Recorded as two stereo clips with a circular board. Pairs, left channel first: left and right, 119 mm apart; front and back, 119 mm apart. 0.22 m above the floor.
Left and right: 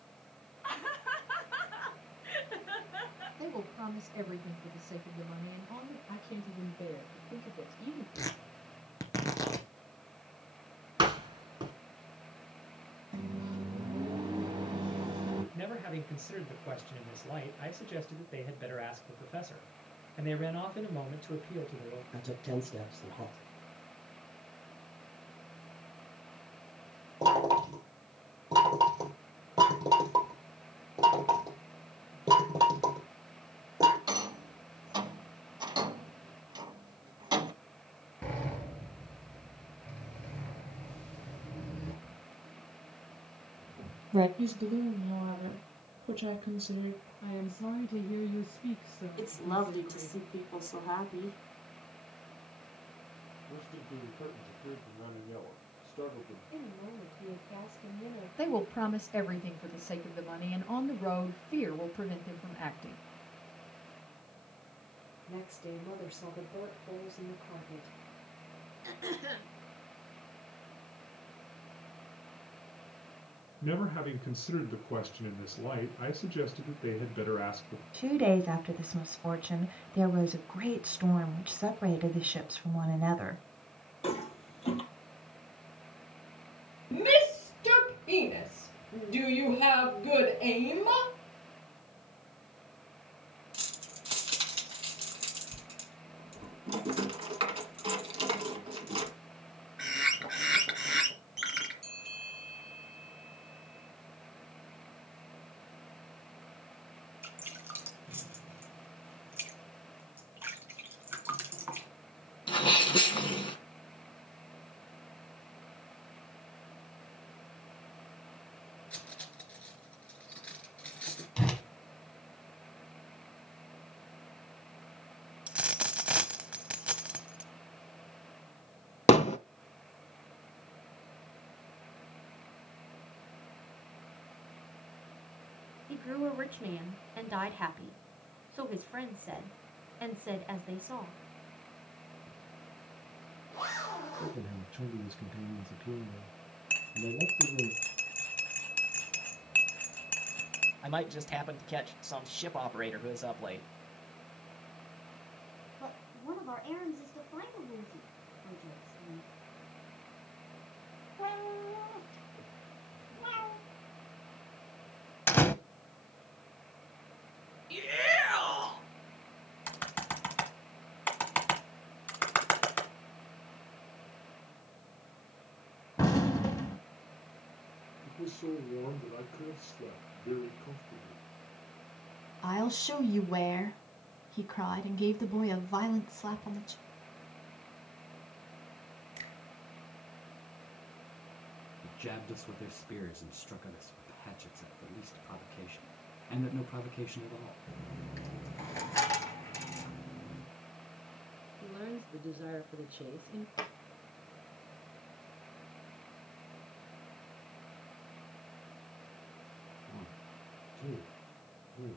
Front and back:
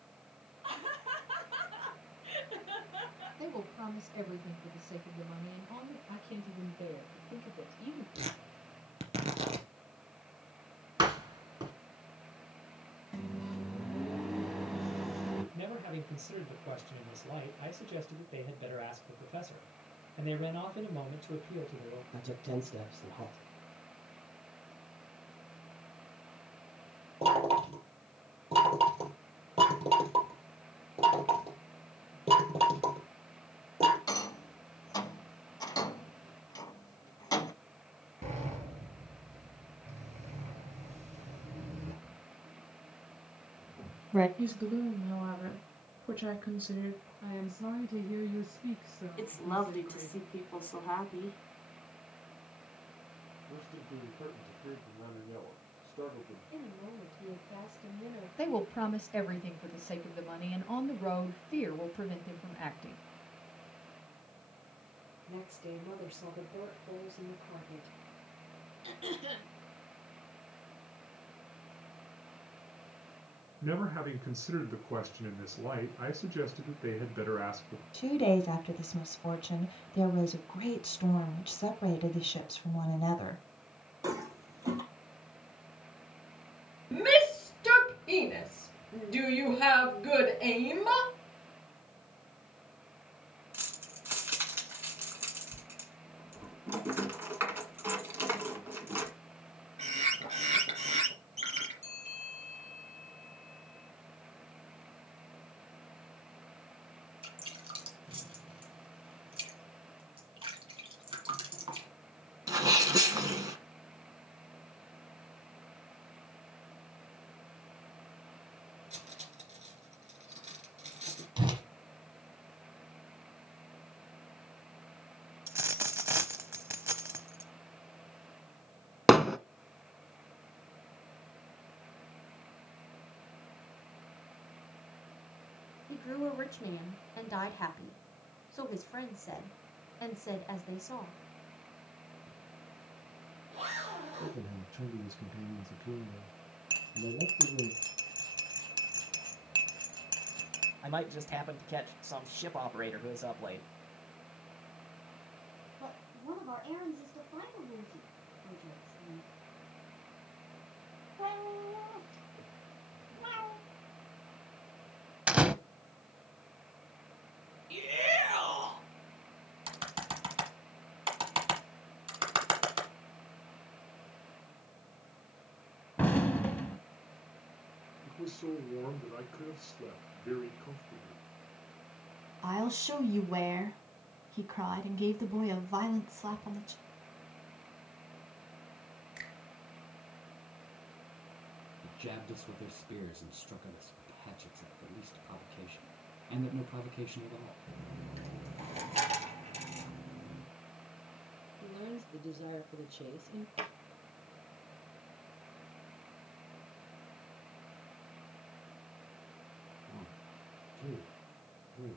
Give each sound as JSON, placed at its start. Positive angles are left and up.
{"t": 0.6, "sound": "laughter", "azimuth_deg": 165, "distance_m": 2.0}
{"t": 3.4, "sound": "a woman speaking", "azimuth_deg": -140, "distance_m": 2.0}
{"t": 6.1, "sound": "a woman speaking", "azimuth_deg": 150, "distance_m": 5.0}
{"t": 8.2, "sound": "tearing paper", "azimuth_deg": 150, "distance_m": 1.4}
{"t": 11.0, "sound": "a door slam", "azimuth_deg": -135, "distance_m": 2.0}
{"t": 13.1, "sound": "a microwave", "azimuth_deg": -95, "distance_m": 1.2}
{"t": 15.5, "sound": "a man speaking", "azimuth_deg": 170, "distance_m": 4.5}
{"t": 22.1, "sound": "a man speaking", "azimuth_deg": 175, "distance_m": 3.5}
{"t": 27.2, "sound": "knocking", "azimuth_deg": -145, "distance_m": 3.5}
{"t": 34.1, "sound": "a rattle", "azimuth_deg": -50, "distance_m": 0.5}
{"t": 38.2, "sound": "a sliding door", "azimuth_deg": 170, "distance_m": 2.5}
{"t": 42.0, "sound": "writing", "azimuth_deg": -105, "distance_m": 0.9}
{"t": 44.4, "sound": "a woman speaking", "azimuth_deg": -110, "distance_m": 3.0}
{"t": 47.2, "sound": "a woman speaking", "azimuth_deg": 125, "distance_m": 3.5}
{"t": 49.2, "sound": "a woman speaking", "azimuth_deg": 70, "distance_m": 2.0}
{"t": 53.5, "sound": "a man speaking", "azimuth_deg": 140, "distance_m": 4.5}
{"t": 56.5, "sound": "a woman speaking", "azimuth_deg": 130, "distance_m": 4.5}
{"t": 58.4, "sound": "a woman speaking", "azimuth_deg": 60, "distance_m": 1.2}
{"t": 65.3, "sound": "a woman speaking", "azimuth_deg": 155, "distance_m": 5.0}
{"t": 68.8, "sound": "throat clearing", "azimuth_deg": -150, "distance_m": 1.5}
{"t": 73.6, "sound": "a man speaking", "azimuth_deg": 120, "distance_m": 3.0}
{"t": 77.9, "sound": "a woman speaking", "azimuth_deg": -20, "distance_m": 1.3}
{"t": 84.0, "sound": "a toilet flushing", "azimuth_deg": 120, "distance_m": 1.7}
{"t": 86.9, "sound": "a shout", "azimuth_deg": 90, "distance_m": 3.5}
{"t": 93.5, "sound": "keys jangling", "azimuth_deg": -110, "distance_m": 1.7}
{"t": 99.8, "sound": "a bird", "azimuth_deg": -175, "distance_m": 3.0}
{"t": 101.8, "sound": "a bell", "azimuth_deg": 175, "distance_m": 4.0}
{"t": 107.2, "sound": "dripping", "azimuth_deg": -155, "distance_m": 2.0}
{"t": 112.5, "sound": "a sneeze", "azimuth_deg": 125, "distance_m": 1.9}
{"t": 118.9, "sound": "cutlery clinking", "azimuth_deg": 170, "distance_m": 1.8}
{"t": 121.4, "sound": "a whoosh", "azimuth_deg": 170, "distance_m": 1.2}
{"t": 125.5, "sound": "a dropped coin", "azimuth_deg": -155, "distance_m": 0.6}
{"t": 129.1, "sound": "hammering", "azimuth_deg": 90, "distance_m": 0.6}
{"t": 135.9, "sound": "a woman speaking", "azimuth_deg": -30, "distance_m": 1.4}
{"t": 142.3, "sound": "a zipper", "azimuth_deg": 155, "distance_m": 2.0}
{"t": 144.2, "sound": "a man speaking", "azimuth_deg": -160, "distance_m": 1.2}
{"t": 146.7, "sound": "cutlery clinking", "azimuth_deg": 160, "distance_m": 0.7}
{"t": 150.8, "sound": "a man speaking", "azimuth_deg": -170, "distance_m": 1.0}
{"t": 155.8, "sound": "a woman speaking", "azimuth_deg": 150, "distance_m": 2.0}
{"t": 161.2, "sound": "a cat meowing", "azimuth_deg": 135, "distance_m": 4.5}
{"t": 165.3, "sound": "a door slam", "azimuth_deg": 120, "distance_m": 0.6}
{"t": 167.7, "sound": "a shout", "azimuth_deg": -175, "distance_m": 3.0}
{"t": 169.7, "sound": "typing on a keyboard", "azimuth_deg": 160, "distance_m": 1.5}
{"t": 176.0, "sound": "an explosion", "azimuth_deg": 65, "distance_m": 1.3}
{"t": 178.1, "sound": "a man speaking", "azimuth_deg": 90, "distance_m": 3.0}
{"t": 182.4, "sound": "a woman speaking", "azimuth_deg": 130, "distance_m": 2.0}
{"t": 189.2, "sound": "a finger snap", "azimuth_deg": -95, "distance_m": 2.5}
{"t": 191.8, "sound": "a man speaking", "azimuth_deg": 155, "distance_m": 2.5}
{"t": 197.7, "sound": "a dropped coin", "azimuth_deg": 155, "distance_m": 2.5}
{"t": 201.6, "sound": "a woman speaking", "azimuth_deg": -165, "distance_m": 2.0}
{"t": 203.6, "sound": "a drawer", "azimuth_deg": 145, "distance_m": 1.7}
{"t": 209.9, "sound": "a man speaking", "azimuth_deg": 115, "distance_m": 2.5}